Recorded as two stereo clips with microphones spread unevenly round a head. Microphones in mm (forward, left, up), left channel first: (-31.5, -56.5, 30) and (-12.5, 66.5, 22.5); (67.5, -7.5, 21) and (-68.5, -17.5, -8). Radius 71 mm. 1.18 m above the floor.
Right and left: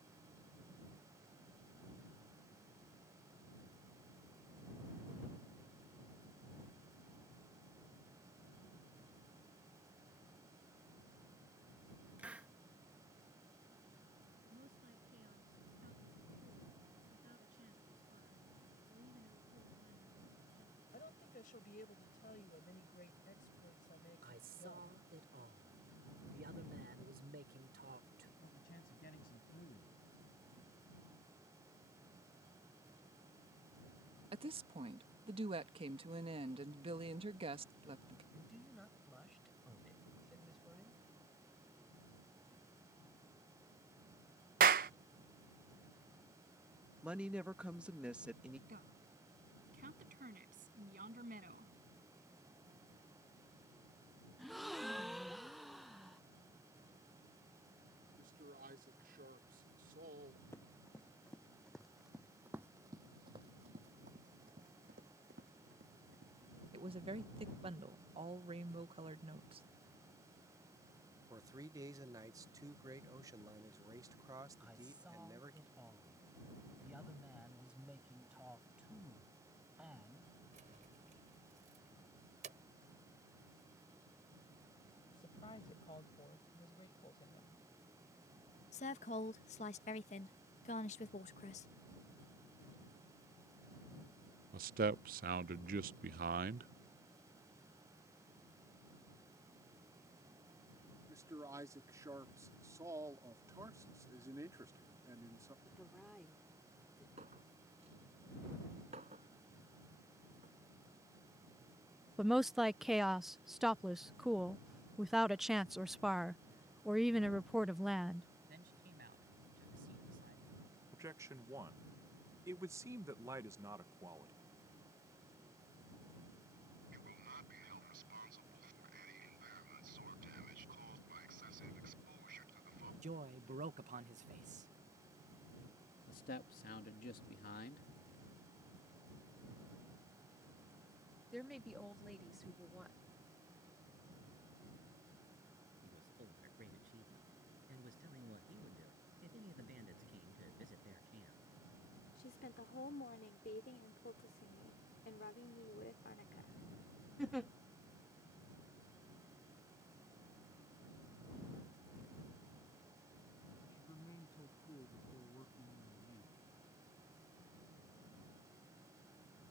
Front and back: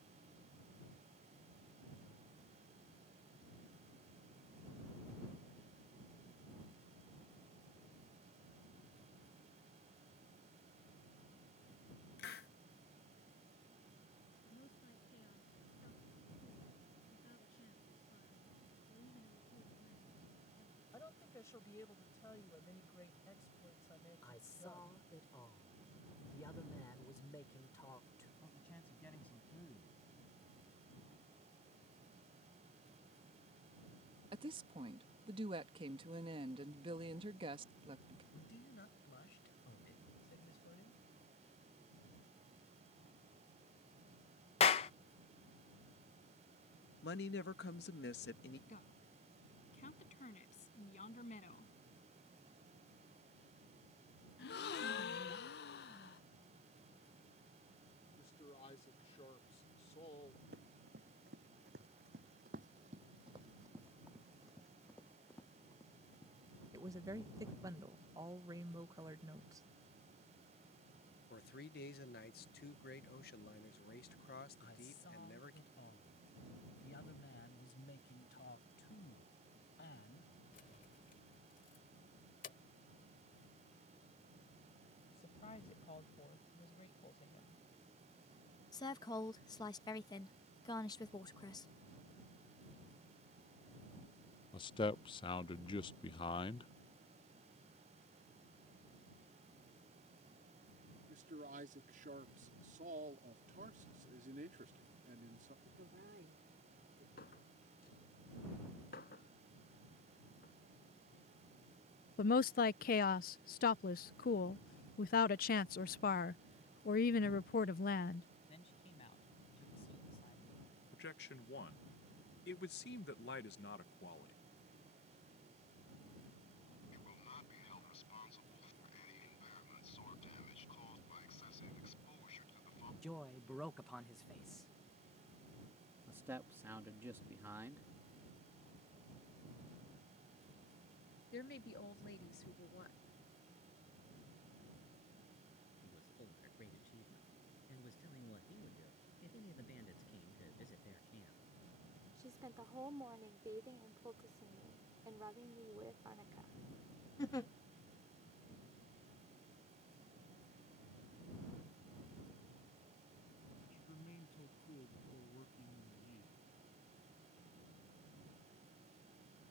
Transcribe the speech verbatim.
I shall be able to tell you of any great exploits I make. I saw it all. The other man was making talk. Well, the chance of getting some food. At this point, the duet came to an end, and Billy and her guest left the... Do you not blush to own it, Phineas Williams? Money never comes amiss at any... Go. Count the turnips in yonder meadow. Mister Isaac Sharp's soul. It was a very thick bundle, all rainbow-colored notes. For three days and nights, two great ocean liners raced across the I deep and never... It all. The other man was making talk too. And surprise it called for was grateful to him. Serve cold, sliced very thin, garnished with watercress. A step sounded just behind. Mister Isaac Sharp's Saul of Tarsus is an interesting and in some... Right. But most like chaos, stopless, cool, without a chance or spar, or even a report of land. Then she came out and took a seat beside me. Objection one. It would seem that light is not a quality. It will not be held responsible for any environmental or damage caused by excessive exposure to the fog. Joy broke upon his face. A step sounded just behind. There may be old ladies who will what? He was full of their great achievement, and was telling what he would do if any of the bandits came to visit their camp. She spent the whole morning bathing and poulticing me, and rubbing me with arnica. She remained so cool before working in the youth.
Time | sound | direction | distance
12.2 | a hiss | straight ahead | ?
14.4 | a woman speaking | 45° left | ?
20.9 | a woman speaking | 65° right | ?
24.2 | a man speaking | 75° left | ?
28.4 | a man speaking | 75° right | ?
34.3 | a woman speaking | 125° left | ?
38.3 | a man speaking | 10° right | ?
44.6 | a clap | 55° left | ?
47.0 | a woman speaking | straight ahead | ?
48.7 | a woman speaking | 45° left | ?
54.4 | a gasp | 10° right | ?
58.2 | a man speaking | 60° left | ?
60.5 | running footsteps | 165° right | ?
66.7 | a woman speaking | 120° left | ?
71.3 | a man speaking | 20° left | ?
74.6 | a man speaking | 5° right | ?
80.5 | keys jangling | 40° left | ?
85.1 | a woman speaking | 40° right | ?
88.7 | a woman speaking | 60° right | ?
94.5 | a man speaking | 65° left | ?
101.1 | a man speaking | 145° left | ?
105.7 | a woman speaking | 170° left | ?
107.2 | a clink | 30° left | ?
112.2 | a woman speaking | 5° right | ?
118.5 | a man speaking | 55° left | ?
120.9 | a man speaking | 15° left | ?
126.9 | a man speaking | 55° left | ?
133.0 | a man speaking | 95° left | ?
136.1 | a man speaking | 100° right | ?
141.3 | a woman speaking | 10° right | ?
145.8 | a man speaking | 45° left | ?
152.2 | a woman speaking | 105° right | ?
157.2 | a giggle | 10° right | ?
163.6 | a man speaking | 30° right | ?